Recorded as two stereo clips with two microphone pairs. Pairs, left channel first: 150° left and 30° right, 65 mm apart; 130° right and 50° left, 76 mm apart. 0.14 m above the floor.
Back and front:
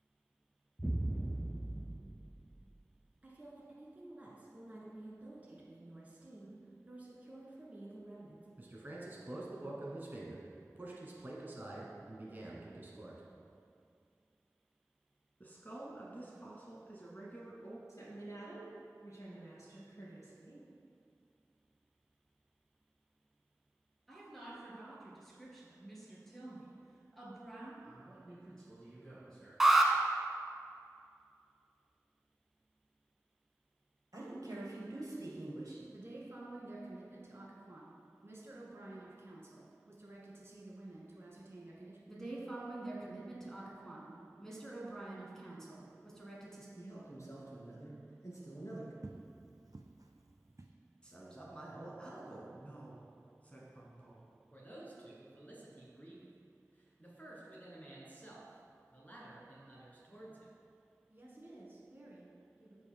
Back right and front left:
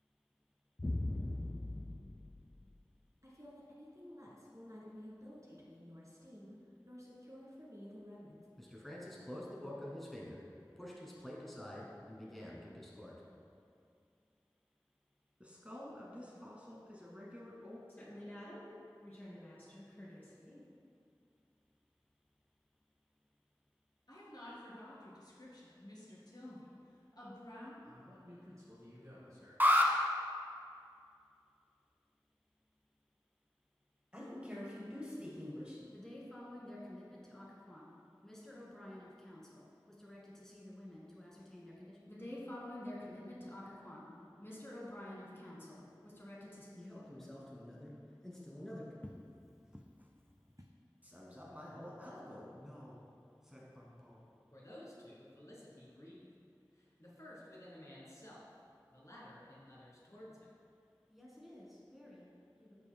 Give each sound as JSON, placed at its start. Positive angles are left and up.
{"t": 0.8, "sound": "an explosion", "azimuth_deg": -155, "distance_m": 0.5}
{"t": 3.2, "sound": "a woman speaking", "azimuth_deg": 25, "distance_m": 1.8}
{"t": 8.6, "sound": "a man speaking", "azimuth_deg": -45, "distance_m": 1.4}
{"t": 15.4, "sound": "a woman speaking", "azimuth_deg": 110, "distance_m": 1.3}
{"t": 17.9, "sound": "a woman speaking", "azimuth_deg": 170, "distance_m": 2.5}
{"t": 24.1, "sound": "a woman speaking", "azimuth_deg": -125, "distance_m": 2.0}
{"t": 27.8, "sound": "a man speaking", "azimuth_deg": 70, "distance_m": 2.0}
{"t": 29.6, "sound": "an alarm", "azimuth_deg": 45, "distance_m": 0.8}
{"t": 34.1, "sound": "a woman speaking", "azimuth_deg": -25, "distance_m": 2.5}
{"t": 35.9, "sound": "a woman speaking", "azimuth_deg": -50, "distance_m": 1.6}
{"t": 42.1, "sound": "a woman speaking", "azimuth_deg": -135, "distance_m": 1.5}
{"t": 46.8, "sound": "a man speaking", "azimuth_deg": 145, "distance_m": 1.9}
{"t": 49.0, "sound": "footsteps", "azimuth_deg": -60, "distance_m": 0.7}
{"t": 51.0, "sound": "a man speaking", "azimuth_deg": 90, "distance_m": 1.6}
{"t": 52.5, "sound": "a man speaking", "azimuth_deg": 125, "distance_m": 1.6}
{"t": 54.5, "sound": "a man speaking", "azimuth_deg": -155, "distance_m": 1.8}
{"t": 61.1, "sound": "a woman speaking", "azimuth_deg": -35, "distance_m": 1.7}